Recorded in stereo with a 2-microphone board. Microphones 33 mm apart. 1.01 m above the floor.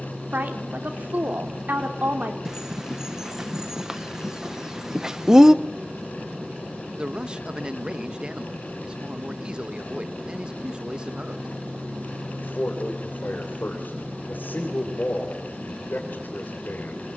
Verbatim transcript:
frightened like a fool out of all my... Oop! The rush of an enraged animal is far more easily avoided than is usually supposed. Before going to fire first, a single ball dexterous band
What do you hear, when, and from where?
0.3 s a woman speaking: 65° right (ahead or behind), 3 m
2.5 s a bird: 20° right (ahead or behind), 0.8 m
7.0 s a man speaking: 25° right (ahead or behind), 0.6 m
12.4 s a man speaking: 75° left (ahead or behind), 4 m